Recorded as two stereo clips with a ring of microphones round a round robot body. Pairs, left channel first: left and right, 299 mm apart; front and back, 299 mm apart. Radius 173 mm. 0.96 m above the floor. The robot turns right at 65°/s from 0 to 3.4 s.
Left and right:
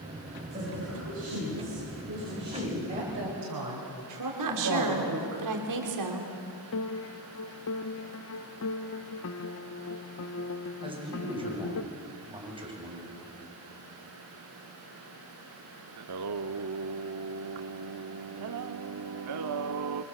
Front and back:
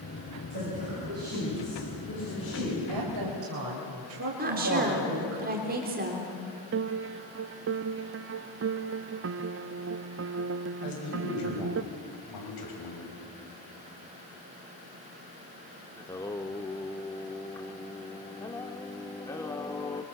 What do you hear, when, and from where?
0.5 s a woman speaking: 160° right, 7 m; by 2.8 s 15° right, 7 m
2.9 s a woman speaking: 165° right, 4.5 m; by 5.4 s 130° right, 4.5 m
4.4 s a woman speaking: 115° right, 3.5 m
6.7 s a piano: 135° left, 0.5 m
10.8 s a man speaking: 15° right, 6.5 m
16.0 s singing: 80° right, 0.7 m